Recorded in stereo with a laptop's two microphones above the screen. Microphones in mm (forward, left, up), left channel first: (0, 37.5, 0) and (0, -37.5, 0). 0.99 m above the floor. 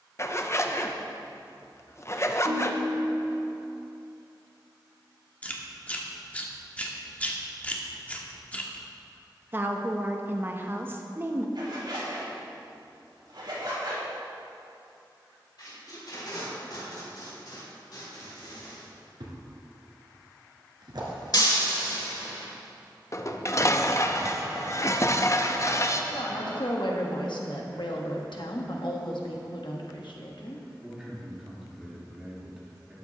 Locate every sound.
0.2 s a zipper: 35° left (ahead or behind), 0.6 m
2.5 s a ringtone: 40° right (ahead or behind), 1.3 m
5.4 s chewing: 20° left (ahead or behind), 1.1 m
9.5 s a woman speaking: 30° right (ahead or behind), 0.7 m
11.6 s a zipper: 75° right (ahead or behind), 2.5 m
15.6 s tape being pulled: 60° left (ahead or behind), 3.5 m
19.2 s a thud: 65° right (ahead or behind), 2 m
21.3 s breaking glass: 60° left (ahead or behind), 3 m
23.1 s dishes clattering: 40° left (ahead or behind), 0.6 m
26.1 s a woman speaking: 75° left (ahead or behind), 1.2 m
30.8 s a man speaking: 5° right (ahead or behind), 3 m